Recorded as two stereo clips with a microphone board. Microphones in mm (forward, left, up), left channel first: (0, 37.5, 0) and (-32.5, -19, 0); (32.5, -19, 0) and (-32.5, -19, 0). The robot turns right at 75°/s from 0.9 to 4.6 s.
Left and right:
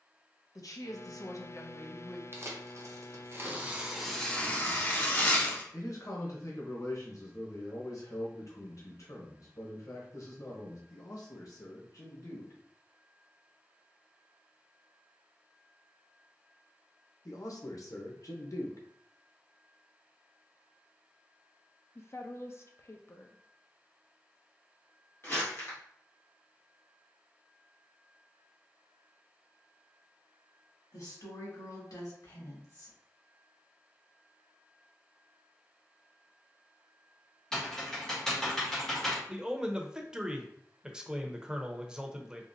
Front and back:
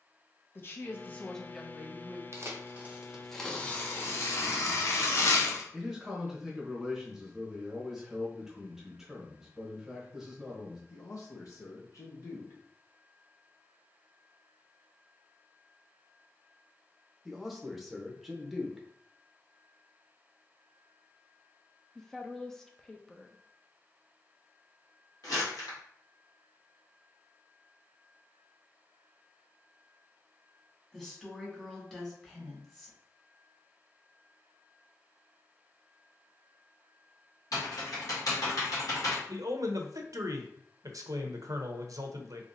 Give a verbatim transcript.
That she is the sort of young lady who would... It is common to think of relations as though they always held between two terms, but in fact this is not always the ostler, sir, Jim Duke. The ostler, sir, Jim Duke. The Federalist paper. The story girl does penance. The omen of victory! Exclaimed the colonel exultantly.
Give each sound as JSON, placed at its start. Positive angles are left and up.
{"t": 0.6, "sound": "a woman speaking", "azimuth_deg": 45, "distance_m": 0.7}
{"t": 2.3, "sound": "tearing paper", "azimuth_deg": -160, "distance_m": 0.7}
{"t": 5.7, "sound": "a man speaking", "azimuth_deg": 95, "distance_m": 1.0}
{"t": 10.9, "sound": "a man speaking", "azimuth_deg": 30, "distance_m": 1.1}
{"t": 17.2, "sound": "a man speaking", "azimuth_deg": 90, "distance_m": 0.9}
{"t": 21.9, "sound": "a woman speaking", "azimuth_deg": 80, "distance_m": 0.5}
{"t": 25.2, "sound": "crumpling", "azimuth_deg": 10, "distance_m": 1.7}
{"t": 30.9, "sound": "a woman speaking", "azimuth_deg": 85, "distance_m": 1.8}
{"t": 37.5, "sound": "typing on a keyboard", "azimuth_deg": -20, "distance_m": 1.4}
{"t": 39.3, "sound": "a man speaking", "azimuth_deg": 165, "distance_m": 0.7}